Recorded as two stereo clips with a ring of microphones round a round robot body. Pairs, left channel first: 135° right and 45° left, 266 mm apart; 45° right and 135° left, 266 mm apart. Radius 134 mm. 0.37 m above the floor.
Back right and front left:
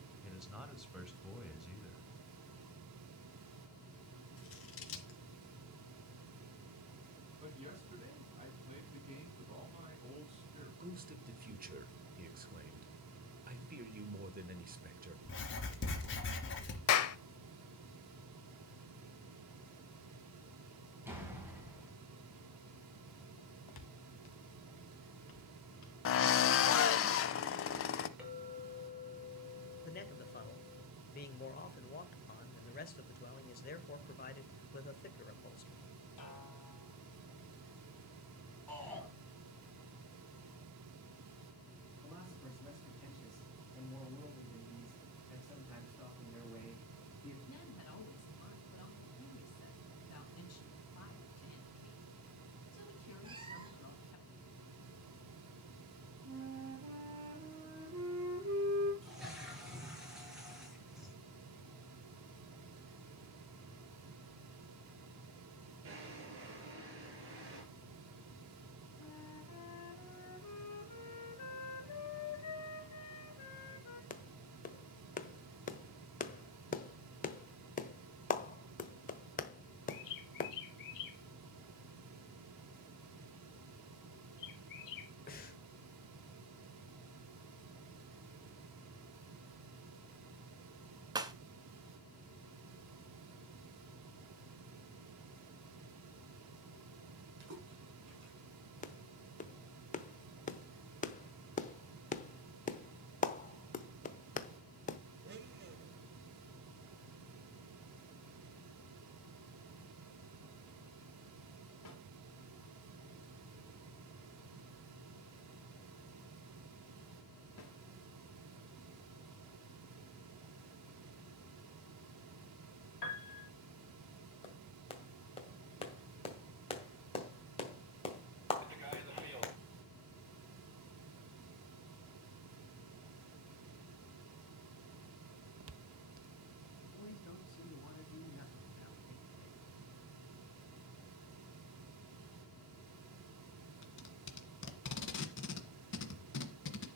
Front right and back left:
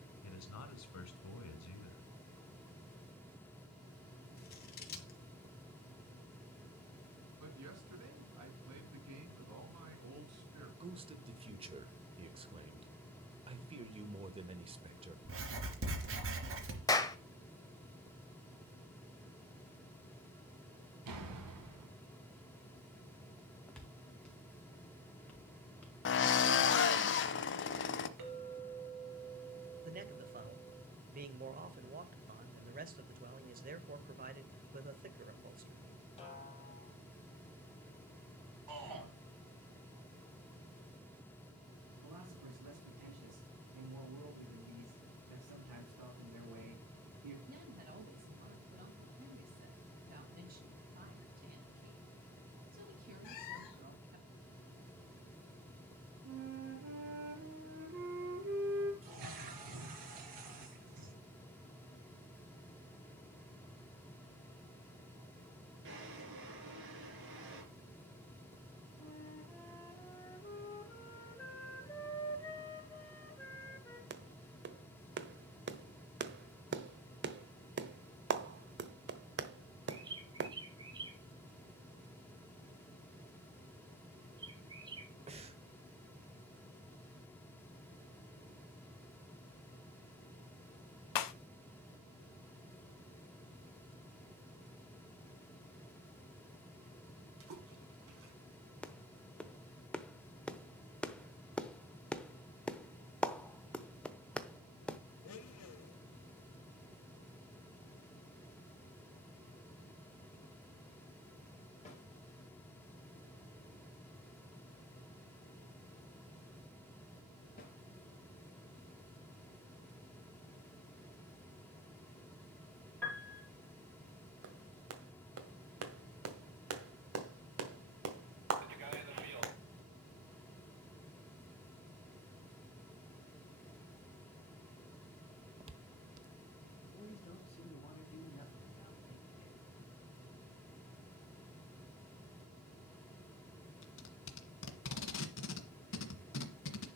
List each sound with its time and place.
0.2 s a man speaking: 45° right, 2 m
4.4 s scissors: 100° right, 2.5 m
7.4 s a man speaking: 110° left, 4.5 m
10.8 s a man speaking: 80° left, 1.3 m
15.2 s writing: 175° left, 3 m
16.9 s a clap: 120° right, 1.1 m
21.1 s a door slam: 125° left, 3 m
23.4 s footsteps: 135° right, 1.5 m; by 25.9 s 130° right, 3.5 m
26.1 s a drill: 95° right, 1.0 m
28.2 s a clink: 130° left, 4.5 m
29.9 s a man speaking: straight behind, 1.4 m
36.2 s a snare drum: 115° right, 3 m
38.7 s a shout: 135° left, 5.5 m
42.0 s a man speaking: 130° left, 4.5 m
47.5 s a woman speaking: 170° right, 2.5 m
53.2 s a cat meowing: 25° right, 1.2 m
56.2 s a flute: 90° left, 5 m
59.0 s a toilet flushing: 135° left, 3.5 m
65.8 s a drawer: 90° left, 5 m
69.0 s a flute: 125° right, 3 m
74.1 s a clap: 175° left, 1.1 m
79.9 s a bird: 150° right, 1.5 m
85.3 s breathing: 170° right, 1.6 m
91.2 s breaking glass: 30° right, 0.8 m
97.4 s a splash: 90° left, 5.5 m
98.8 s a clap: 125° right, 1.0 m
105.2 s a blender: 10° right, 0.9 m
111.8 s a snare drum: 110° right, 4 m
117.6 s a snare drum: 105° right, 3 m
123.0 s a piano: 130° right, 3 m
124.4 s a clap: 160° left, 2.0 m
128.6 s a man speaking: 125° left, 6 m
135.3 s footsteps: 40° left, 0.5 m; by 136.7 s 115° left, 0.9 m
136.8 s a man speaking: 110° right, 2.5 m
143.8 s tape being pulled: 90° right, 1.6 m